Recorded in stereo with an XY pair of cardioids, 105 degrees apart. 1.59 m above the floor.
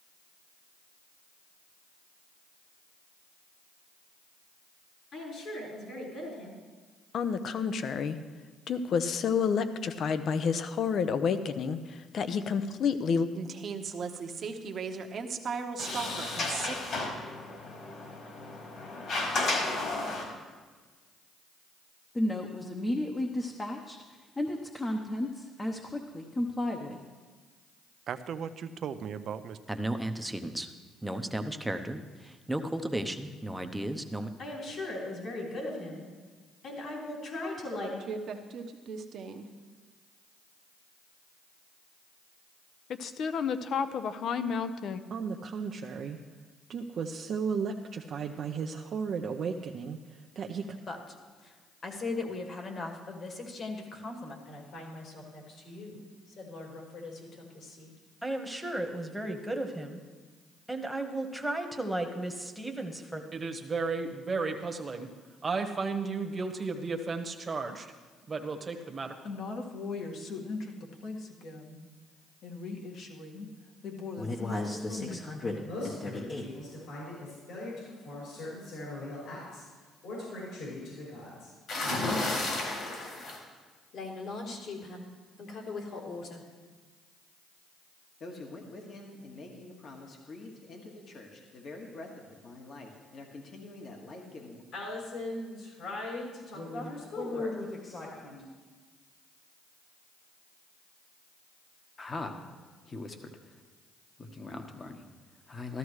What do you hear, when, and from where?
5.1 s a woman speaking: 60° left, 5 m
7.1 s a woman speaking: 55° left, 0.7 m
13.3 s a woman speaking: 50° right, 1.1 m
15.8 s a sliding door: 60° left, 4.5 m
22.1 s a woman speaking: 20° left, 1.0 m
28.1 s a man speaking: 60° right, 0.5 m
29.7 s a man speaking: 10° right, 0.8 m
34.4 s a woman speaking: 50° left, 3.5 m
38.0 s a woman speaking: 60° right, 1.1 m
42.9 s a woman speaking: 60° left, 0.7 m
45.1 s a woman speaking: 55° right, 0.6 m
50.9 s a woman speaking: 35° left, 1.8 m
54.5 s a woman speaking: 65° left, 4 m
58.2 s a woman speaking: 5° right, 1.3 m
63.3 s a woman speaking: 35° right, 1.2 m
69.2 s a woman speaking: 65° left, 1.9 m
74.2 s a man speaking: 40° left, 1.2 m
75.6 s a man speaking: 65° left, 5.5 m
81.7 s a splash: 65° left, 3.5 m
83.9 s a woman speaking: 65° left, 3.5 m
88.2 s a man speaking: 50° left, 1.7 m
94.7 s a woman speaking: 65° left, 5.5 m
96.5 s a woman speaking: 40° left, 2.0 m
102.0 s a man speaking: 30° left, 1.2 m